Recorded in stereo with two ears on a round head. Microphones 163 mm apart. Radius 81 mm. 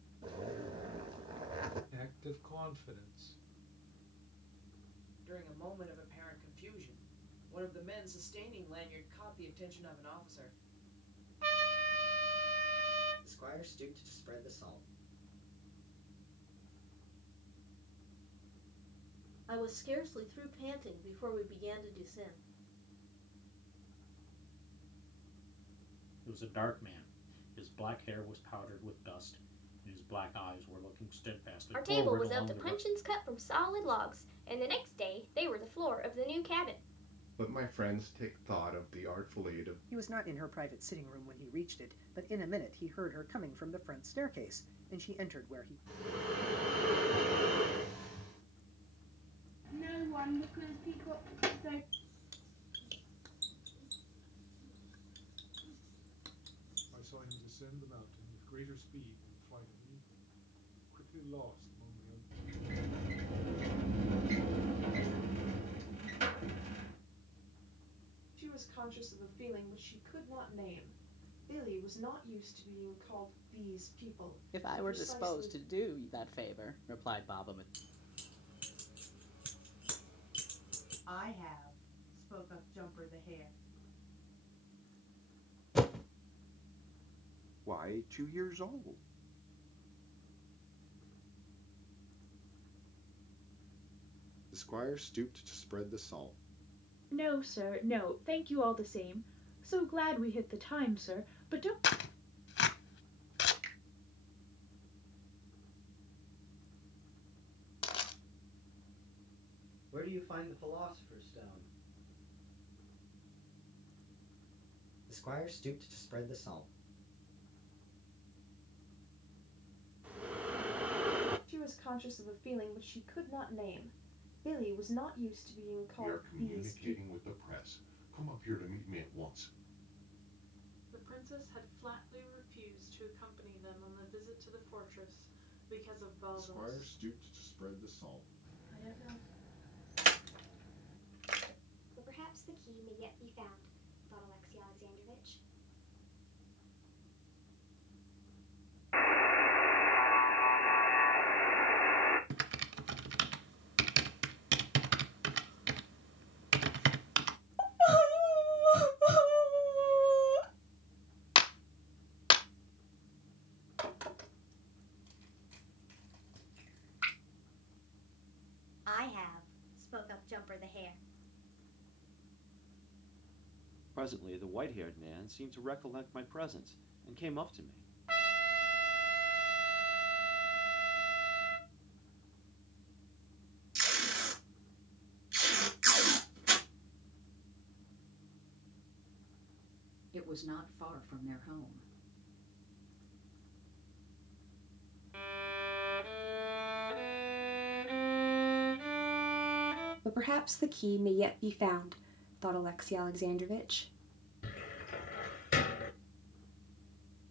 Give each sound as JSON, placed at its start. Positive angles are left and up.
{"t": 0.2, "sound": "a zipper", "side_deg": -25, "distance_m": 1.0}
{"t": 1.9, "sound": "a man speaking", "side_deg": -25, "distance_m": 3.0}
{"t": 5.3, "sound": "a woman speaking", "side_deg": -25, "distance_m": 5.5}
{"t": 11.4, "sound": "a trumpet", "side_deg": -40, "distance_m": 1.4}
{"t": 13.2, "sound": "a man speaking", "side_deg": -15, "distance_m": 6.5}
{"t": 19.5, "sound": "a woman speaking", "side_deg": -20, "distance_m": 2.0}
{"t": 26.3, "sound": "a man speaking", "side_deg": 15, "distance_m": 1.2}
{"t": 31.7, "sound": "a woman speaking", "side_deg": 0, "distance_m": 1.6}
{"t": 37.4, "sound": "a man speaking", "side_deg": -45, "distance_m": 1.5}
{"t": 39.9, "sound": "a man speaking", "side_deg": -15, "distance_m": 0.6}
{"t": 45.9, "sound": "breathing", "side_deg": -5, "distance_m": 4.5}
{"t": 49.6, "sound": "a child speaking", "side_deg": -15, "distance_m": 1.0}
{"t": 51.9, "sound": "a squeak", "side_deg": -15, "distance_m": 1.2}
{"t": 56.9, "sound": "a man speaking", "side_deg": -40, "distance_m": 3.5}
{"t": 62.3, "sound": "a sliding door", "side_deg": -40, "distance_m": 1.5}
{"t": 68.4, "sound": "a woman speaking", "side_deg": -30, "distance_m": 5.0}
{"t": 74.5, "sound": "a man speaking", "side_deg": 20, "distance_m": 0.6}
{"t": 77.7, "sound": "keys jangling", "side_deg": -10, "distance_m": 3.5}
{"t": 81.1, "sound": "a woman speaking", "side_deg": 0, "distance_m": 3.5}
{"t": 85.8, "sound": "a whoosh", "side_deg": 0, "distance_m": 0.8}
{"t": 87.7, "sound": "a man speaking", "side_deg": -20, "distance_m": 0.7}
{"t": 94.5, "sound": "a man speaking", "side_deg": -5, "distance_m": 0.7}
{"t": 97.1, "sound": "a woman speaking", "side_deg": 5, "distance_m": 1.0}
{"t": 101.8, "sound": "tearing paper", "side_deg": 65, "distance_m": 0.6}
{"t": 103.6, "sound": "a finger snap", "side_deg": -55, "distance_m": 1.7}
{"t": 107.8, "sound": "crushing", "side_deg": 30, "distance_m": 0.9}
{"t": 109.9, "sound": "a man speaking", "side_deg": -25, "distance_m": 3.0}
{"t": 115.1, "sound": "a man speaking", "side_deg": 5, "distance_m": 1.9}
{"t": 120.0, "sound": "breathing", "side_deg": -10, "distance_m": 0.6}
{"t": 121.5, "sound": "a woman speaking", "side_deg": 10, "distance_m": 1.4}
{"t": 126.0, "sound": "a man speaking", "side_deg": -35, "distance_m": 4.0}
{"t": 130.9, "sound": "a woman speaking", "side_deg": -25, "distance_m": 6.5}
{"t": 136.3, "sound": "a man speaking", "side_deg": -10, "distance_m": 5.5}
{"t": 138.4, "sound": "a child speaking", "side_deg": 5, "distance_m": 2.5}
{"t": 140.0, "sound": "crushing", "side_deg": -40, "distance_m": 1.4}
{"t": 142.0, "sound": "a woman speaking", "side_deg": -25, "distance_m": 5.5}
{"t": 148.9, "sound": "a buzzer", "side_deg": 10, "distance_m": 1.5}
{"t": 152.3, "sound": "typing on a keyboard", "side_deg": -65, "distance_m": 0.6}
{"t": 157.6, "sound": "crying", "side_deg": -10, "distance_m": 3.5}
{"t": 161.3, "sound": "a clap", "side_deg": 30, "distance_m": 0.6}
{"t": 163.8, "sound": "a crack", "side_deg": -10, "distance_m": 3.5}
{"t": 168.9, "sound": "a woman speaking", "side_deg": -50, "distance_m": 2.0}
{"t": 173.9, "sound": "a man speaking", "side_deg": -5, "distance_m": 0.7}
{"t": 178.1, "sound": "a trumpet", "side_deg": -5, "distance_m": 1.0}
{"t": 183.8, "sound": "tape being pulled", "side_deg": -60, "distance_m": 2.5}
{"t": 190.1, "sound": "a woman speaking", "side_deg": -30, "distance_m": 1.6}
{"t": 195.1, "sound": "a violin", "side_deg": -5, "distance_m": 0.7}
{"t": 200.1, "sound": "a woman speaking", "side_deg": -25, "distance_m": 1.2}
{"t": 204.4, "sound": "a cupboard door", "side_deg": 45, "distance_m": 0.6}